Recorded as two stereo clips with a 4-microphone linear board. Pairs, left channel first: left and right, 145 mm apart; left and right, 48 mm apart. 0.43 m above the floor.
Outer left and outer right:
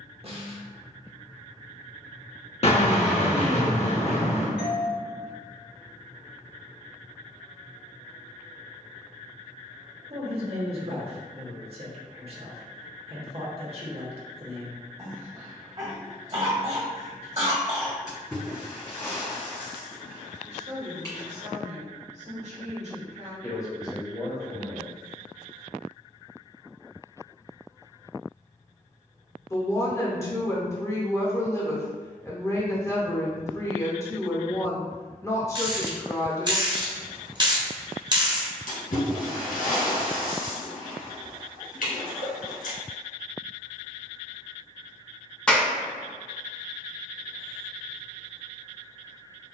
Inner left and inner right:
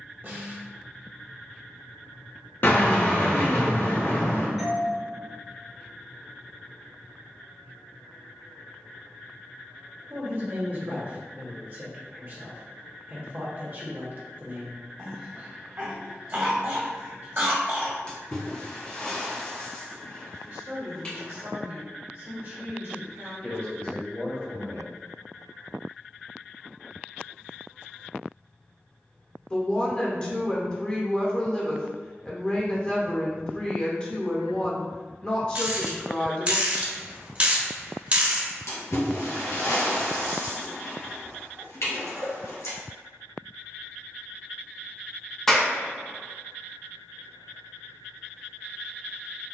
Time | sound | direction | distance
0.2 | a snare drum | 40° right (ahead or behind) | 0.7 m
2.6 | a drill | 50° left (ahead or behind) | 0.7 m
4.6 | a doorbell | 10° right (ahead or behind) | 1.2 m
10.1 | a man speaking | 45° right (ahead or behind) | 0.9 m
15.0 | a cough | 40° right (ahead or behind) | 1.3 m
18.1 | a splash | 25° left (ahead or behind) | 1.7 m
20.4 | a woman speaking | 50° right (ahead or behind) | 1.2 m
23.4 | a man speaking | 20° left (ahead or behind) | 1.4 m
29.5 | a woman speaking | 20° left (ahead or behind) | 0.8 m
35.5 | a rattle | 30° right (ahead or behind) | 0.8 m
38.7 | a splash | 85° left | 1.7 m
45.5 | a clap | 5° left (ahead or behind) | 0.8 m